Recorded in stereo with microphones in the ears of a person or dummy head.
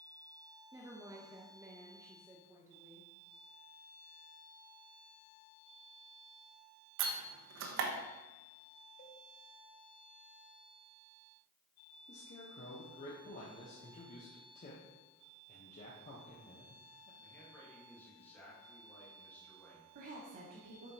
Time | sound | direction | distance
0.7 | a woman speaking | 15° right (ahead or behind) | 0.8 m
7.0 | a door slam | 70° right (ahead or behind) | 0.8 m
9.0 | a cowbell | 45° left (ahead or behind) | 1.4 m
12.1 | a man speaking | 40° left (ahead or behind) | 1.0 m
17.2 | a man speaking | 10° left (ahead or behind) | 1.5 m
19.9 | a woman speaking | 55° right (ahead or behind) | 1.7 m